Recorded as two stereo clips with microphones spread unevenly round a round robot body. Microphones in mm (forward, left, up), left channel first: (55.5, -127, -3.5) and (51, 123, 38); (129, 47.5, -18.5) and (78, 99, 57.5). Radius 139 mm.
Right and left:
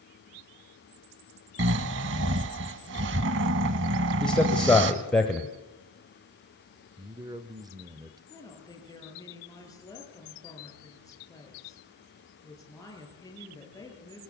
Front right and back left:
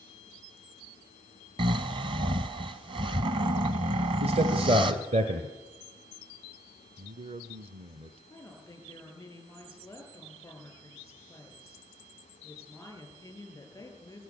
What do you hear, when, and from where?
1.6 s snoring: 140° left, 0.7 m
4.2 s a man speaking: 165° right, 1.2 m
7.0 s a man speaking: 165° left, 0.8 m
8.3 s a woman speaking: 15° right, 6 m